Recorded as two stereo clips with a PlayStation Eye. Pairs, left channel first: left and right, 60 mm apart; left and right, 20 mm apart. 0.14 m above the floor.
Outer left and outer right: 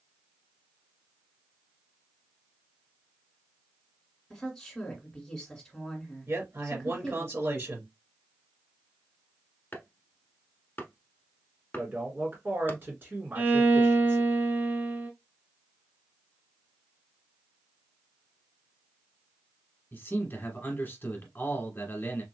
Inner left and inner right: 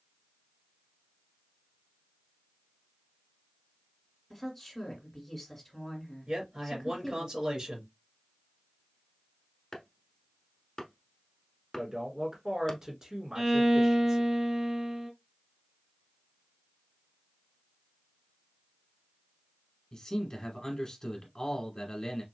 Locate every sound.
4.3 s a woman speaking: 10° left (ahead or behind), 1.7 m
6.3 s a man speaking: 45° right (ahead or behind), 2 m
9.7 s chopping: 35° left (ahead or behind), 1.0 m
11.8 s a man speaking: 35° right (ahead or behind), 1.5 m
13.3 s a violin: 35° right (ahead or behind), 0.8 m
19.9 s a man speaking: 30° left (ahead or behind), 1.5 m